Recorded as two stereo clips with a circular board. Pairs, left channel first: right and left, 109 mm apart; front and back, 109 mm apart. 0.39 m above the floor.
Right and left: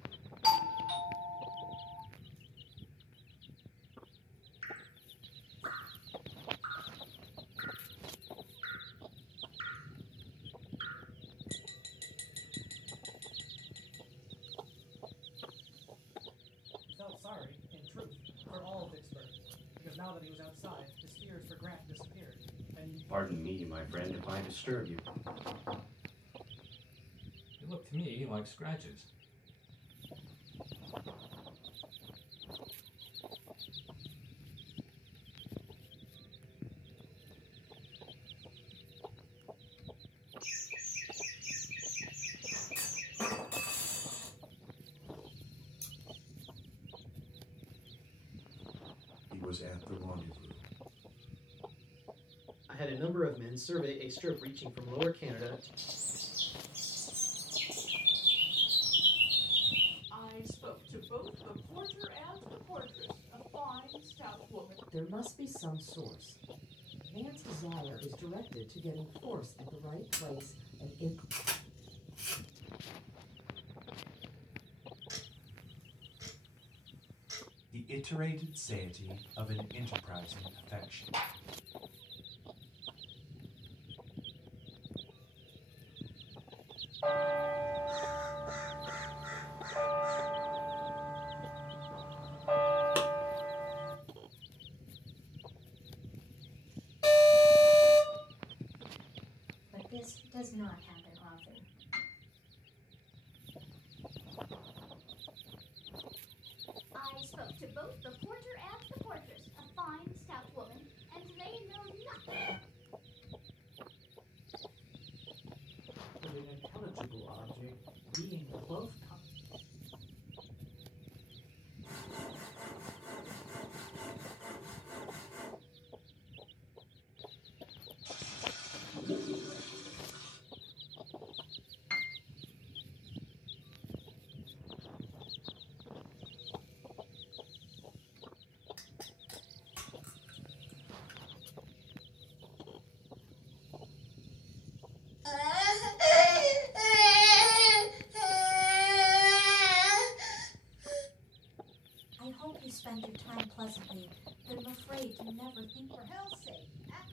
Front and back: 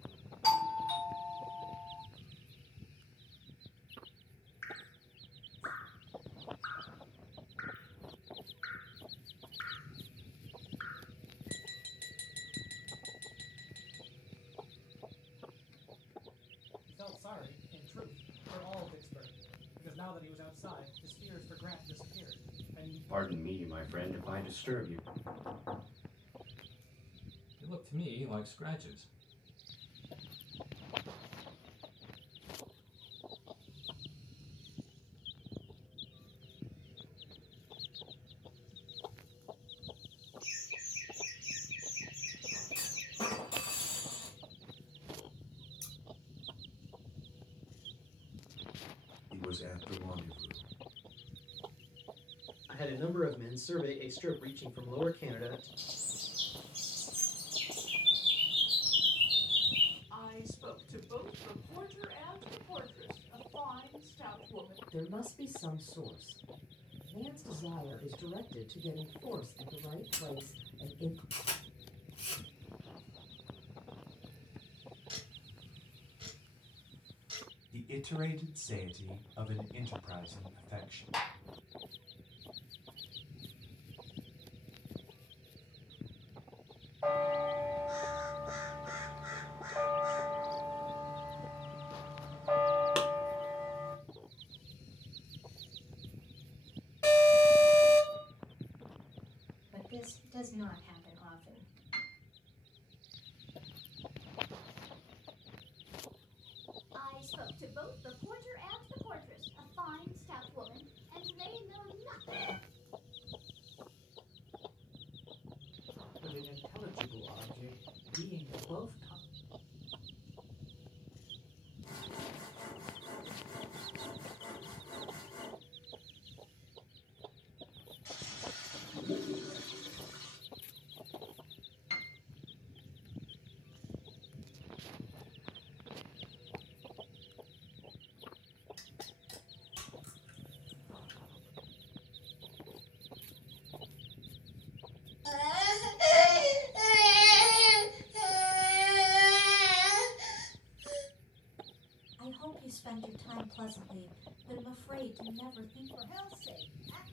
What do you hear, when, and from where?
0.4 s a doorbell: 30° left, 1.4 m
4.6 s dripping: 65° left, 0.5 m
11.5 s tapping: 105° left, 0.7 m
16.9 s a man speaking: 40° left, 1.2 m
23.1 s a man speaking: 150° left, 1.3 m
25.1 s knocking: 10° left, 1.5 m
27.6 s a man speaking: 165° right, 1.5 m
40.4 s laughter: 160° left, 1.6 m
42.8 s a clunk: 20° right, 1.0 m
45.8 s scissors: 85° right, 0.7 m
49.3 s a man speaking: 60° right, 2.0 m
52.7 s a man speaking: 30° left, 0.8 m
55.8 s a bird: 155° left, 1.1 m
60.1 s a woman speaking: 50° right, 2 m
64.8 s a woman speaking: 40° right, 2 m
70.1 s a camera shutter: 5° left, 1.4 m
75.1 s ticking: 150° left, 0.9 m
77.7 s a man speaking: 175° right, 1.7 m
81.1 s a gunshot: 90° left, 0.6 m
87.0 s a bell: 145° left, 1.5 m
93.0 s a clap: 115° left, 0.7 m
97.0 s an alarm: 55° right, 2.5 m
99.7 s a woman speaking: 130° left, 1.6 m
101.9 s a piano: 30° right, 2 m
106.9 s a woman speaking: 165° right, 1.0 m
112.3 s a cat meowing: 50° left, 1.0 m
116.2 s a man speaking: 55° right, 1.4 m
118.1 s a clink: 115° left, 0.6 m
121.8 s sawing: 25° right, 1.9 m
128.1 s a toilet flushing: 60° right, 1.7 m
131.9 s a piano: 10° right, 0.5 m
138.8 s a pop: 165° left, 0.9 m
145.2 s a baby crying: straight ahead, 1.7 m
152.2 s a woman speaking: straight ahead, 2.5 m
155.9 s a woman speaking: straight ahead, 2.5 m